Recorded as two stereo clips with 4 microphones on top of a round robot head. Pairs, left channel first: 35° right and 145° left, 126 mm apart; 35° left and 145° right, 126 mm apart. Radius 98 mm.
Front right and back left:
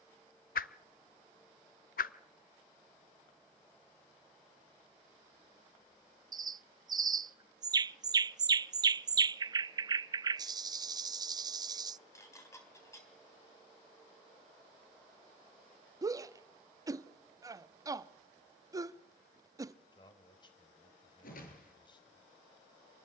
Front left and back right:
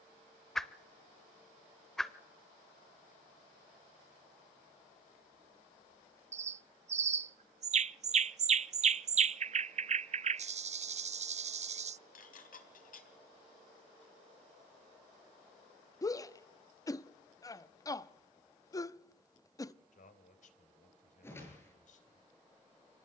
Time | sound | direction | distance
0.6 | a whoosh | 50° right | 0.5 m
6.3 | a bird | 160° right | 0.6 m
12.2 | dishes clattering | 35° left | 4 m
16.0 | a shout | 90° left | 1.0 m
19.9 | a man speaking | 20° left | 4 m
21.2 | a whoosh | 35° right | 6 m